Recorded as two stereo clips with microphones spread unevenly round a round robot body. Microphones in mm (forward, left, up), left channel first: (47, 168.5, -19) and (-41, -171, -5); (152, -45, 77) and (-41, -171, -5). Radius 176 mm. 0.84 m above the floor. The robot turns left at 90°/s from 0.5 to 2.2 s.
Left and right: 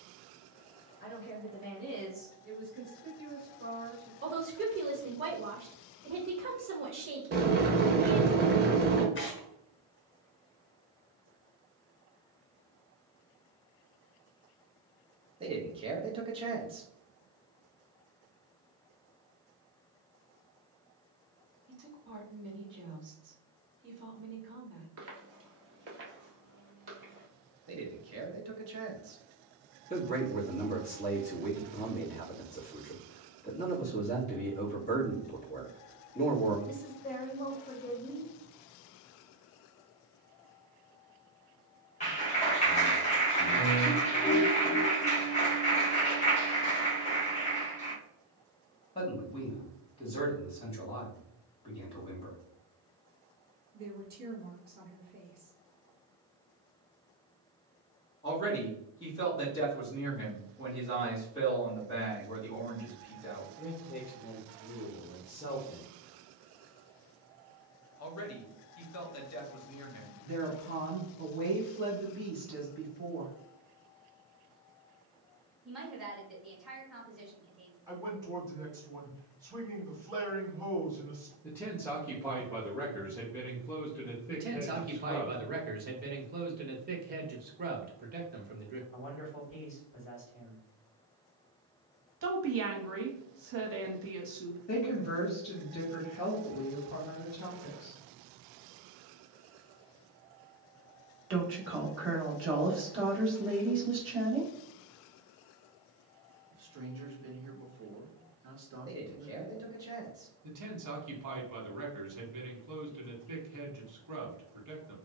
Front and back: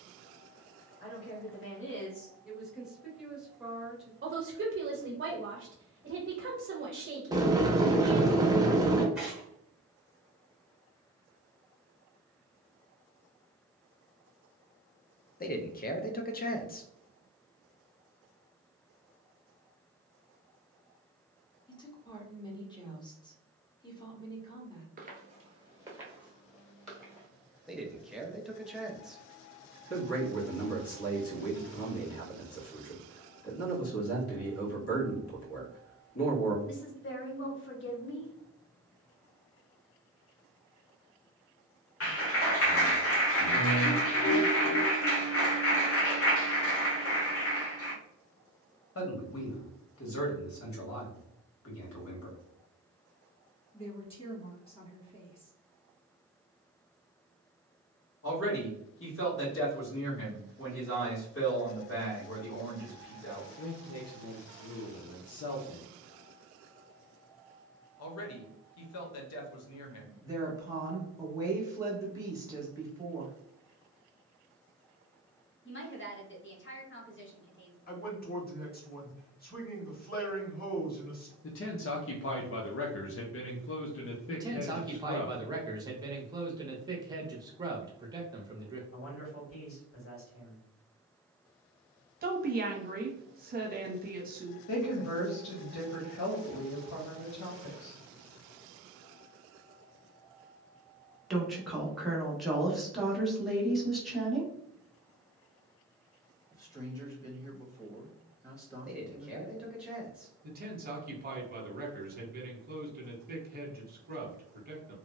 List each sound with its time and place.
1.0 s a woman speaking: 95° left, 0.9 m; by 2.4 s 15° right, 0.9 m
2.5 s a woman speaking: 120° right, 1.0 m
4.2 s a woman speaking: 170° right, 0.6 m
7.3 s boiling: 55° right, 0.7 m
9.2 s tearing paper: 135° left, 0.5 m
15.4 s a man speaking: 30° right, 0.5 m
21.7 s a woman speaking: 45° right, 1.2 m
25.0 s footsteps: 85° right, 1.0 m; by 27.3 s 40° right, 1.9 m
27.7 s a man speaking: 90° right, 0.7 m
29.9 s a man speaking: 10° left, 1.8 m
36.6 s a woman speaking: 45° left, 0.6 m
42.0 s a clap: 5° left, 1.0 m
49.0 s a man speaking: 5° left, 1.7 m
53.7 s a woman speaking: 40° right, 1.9 m
58.2 s a man speaking: straight ahead, 1.8 m
63.6 s a man speaking: 15° left, 0.6 m
68.0 s a man speaking: 50° left, 0.7 m
70.2 s a woman speaking: 140° right, 1.1 m
75.7 s a woman speaking: 15° right, 1.3 m
77.9 s a man speaking: 25° right, 1.7 m
81.4 s a man speaking: 5° right, 0.6 m
84.3 s a man speaking: 155° right, 0.7 m
88.9 s a man speaking: 5° left, 1.7 m
92.2 s a woman speaking: 155° right, 0.8 m
94.7 s a woman speaking: 30° left, 0.8 m
101.3 s a woman speaking: 95° right, 1.0 m
106.5 s a man speaking: 55° right, 1.5 m
108.8 s a man speaking: 175° right, 0.8 m
110.4 s a man speaking: 135° right, 1.1 m